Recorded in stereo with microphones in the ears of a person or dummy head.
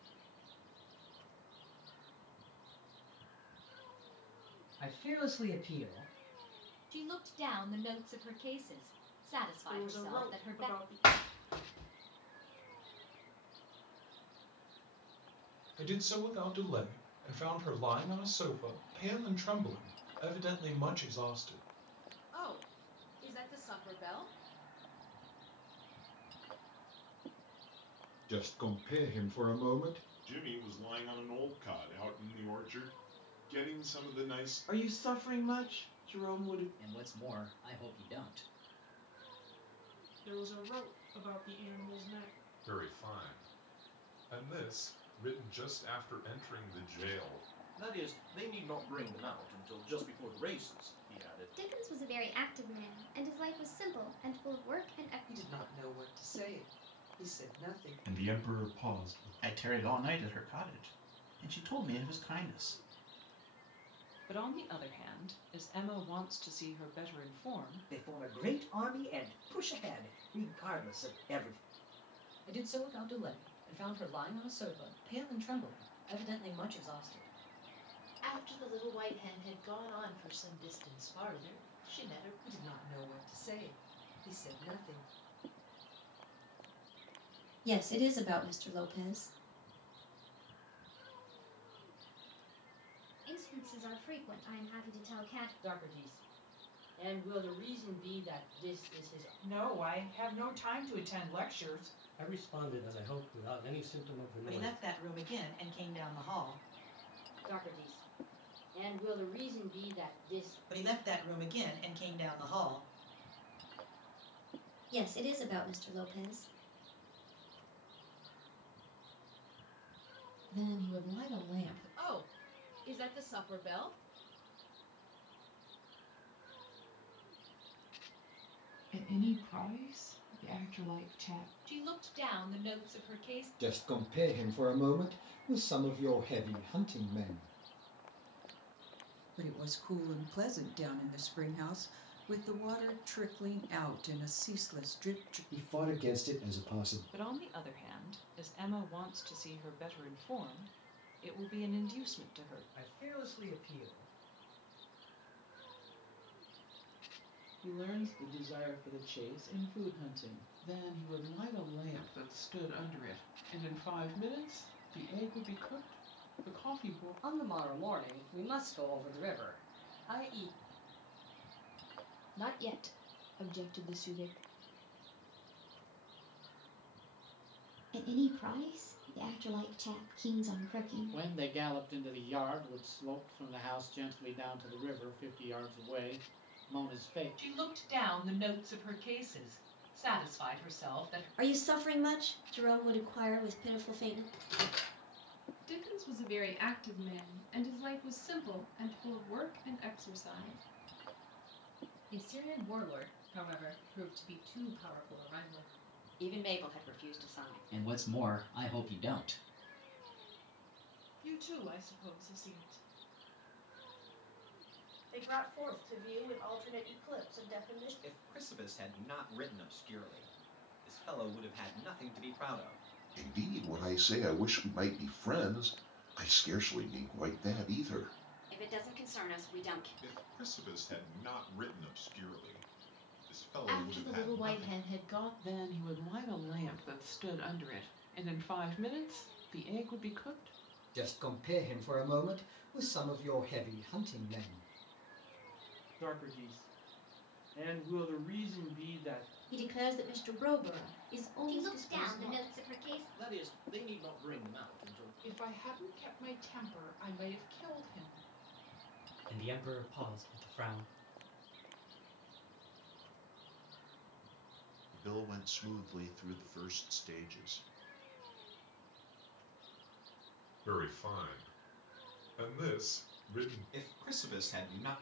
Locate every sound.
4.8 s a man speaking: 30° left (ahead or behind), 1.3 m
6.9 s a woman speaking: 20° right (ahead or behind), 0.6 m
9.7 s a woman speaking: 30° left (ahead or behind), 0.7 m
11.0 s a door slam: 25° left (ahead or behind), 0.8 m
15.8 s a man speaking: 35° right (ahead or behind), 1.1 m
22.3 s a woman speaking: 15° left (ahead or behind), 0.7 m
28.3 s a man speaking: 20° left (ahead or behind), 0.7 m
30.3 s a man speaking: 20° right (ahead or behind), 0.7 m
34.7 s a woman speaking: 25° left (ahead or behind), 0.7 m
36.8 s a man speaking: centre (ahead or behind), 0.6 m
40.2 s a woman speaking: 45° right (ahead or behind), 1.3 m
42.7 s a man speaking: 15° left (ahead or behind), 1.1 m
47.8 s a man speaking: 10° right (ahead or behind), 0.6 m
51.6 s a woman speaking: 60° right (ahead or behind), 0.5 m
55.3 s a woman speaking: 30° right (ahead or behind), 0.9 m
58.0 s a man speaking: 40° right (ahead or behind), 1.3 m
59.4 s a man speaking: 40° right (ahead or behind), 1.4 m
64.3 s a woman speaking: 30° left (ahead or behind), 0.5 m
67.9 s a man speaking: 5° right (ahead or behind), 0.6 m
72.5 s a man speaking: 10° right (ahead or behind), 0.9 m
78.2 s a woman speaking: 40° left (ahead or behind), 0.9 m
82.4 s a woman speaking: 30° left (ahead or behind), 1.1 m
87.7 s a woman speaking: 25° right (ahead or behind), 1.1 m
93.3 s a woman speaking: 40° left (ahead or behind), 1.1 m
95.6 s a man speaking: 30° right (ahead or behind), 1.1 m
99.4 s a woman speaking: 45° right (ahead or behind), 0.9 m
102.2 s a man speaking: 40° left (ahead or behind), 1.0 m
104.5 s a man speaking: centre (ahead or behind), 1.0 m
107.5 s a man speaking: 40° right (ahead or behind), 1.0 m
110.7 s a man speaking: 60° right (ahead or behind), 0.9 m
114.9 s a woman speaking: 35° right (ahead or behind), 1.1 m
120.5 s a woman speaking: 45° right (ahead or behind), 1.3 m
122.0 s a woman speaking: 30° right (ahead or behind), 0.5 m
128.9 s a woman speaking: 40° left (ahead or behind), 1.2 m
131.7 s a woman speaking: 35° right (ahead or behind), 1.1 m
133.6 s a man speaking: 30° right (ahead or behind), 0.5 m
139.4 s a woman speaking: 75° right (ahead or behind), 0.5 m
145.5 s a man speaking: 35° right (ahead or behind), 0.6 m
147.1 s a woman speaking: 5° right (ahead or behind), 0.5 m
152.8 s a man speaking: 45° left (ahead or behind), 1.0 m
157.6 s a woman speaking: 5° left (ahead or behind), 0.5 m
160.6 s a woman speaking: 50° left (ahead or behind), 0.8 m
167.2 s a man speaking: 30° right (ahead or behind), 0.5 m
172.4 s a woman speaking: 15° left (ahead or behind), 0.5 m
177.9 s a woman speaking: 35° right (ahead or behind), 0.6 m
181.1 s a man speaking: 10° right (ahead or behind), 0.6 m
187.4 s a woman speaking: 35° right (ahead or behind), 1.2 m
191.4 s a woman speaking: 60° right (ahead or behind), 0.6 m
194.3 s a microwave: 50° left (ahead or behind), 0.5 m
195.7 s a woman speaking: 60° left (ahead or behind), 0.8 m
202.1 s a woman speaking: 45° right (ahead or behind), 1.3 m
206.2 s a woman speaking: 30° left (ahead or behind), 0.7 m
207.7 s a man speaking: 30° left (ahead or behind), 1.2 m
211.2 s a woman speaking: 30° left (ahead or behind), 0.7 m
215.1 s a woman speaking: 30° right (ahead or behind), 1.1 m
218.0 s a man speaking: 10° right (ahead or behind), 0.8 m
223.2 s a man speaking: 15° right (ahead or behind), 0.7 m
228.5 s a woman speaking: 30° left (ahead or behind), 0.8 m
230.0 s a man speaking: 65° left (ahead or behind), 0.8 m
233.7 s a woman speaking: 45° left (ahead or behind), 0.8 m
235.4 s a woman speaking: centre (ahead or behind), 0.6 m
240.9 s a man speaking: 45° right (ahead or behind), 1.2 m
246.0 s a man speaking: 5° left (ahead or behind), 0.5 m
249.5 s a woman speaking: 40° left (ahead or behind), 0.8 m
251.5 s a woman speaking: 40° right (ahead or behind), 0.8 m
253.2 s a man speaking: 30° right (ahead or behind), 0.8 m
255.2 s a woman speaking: 20° left (ahead or behind), 0.9 m
259.3 s a man speaking: 45° right (ahead or behind), 1.1 m
264.9 s a man speaking: 50° right (ahead or behind), 0.5 m
270.6 s a man speaking: 55° left (ahead or behind), 0.7 m
273.7 s a man speaking: 30° right (ahead or behind), 1.3 m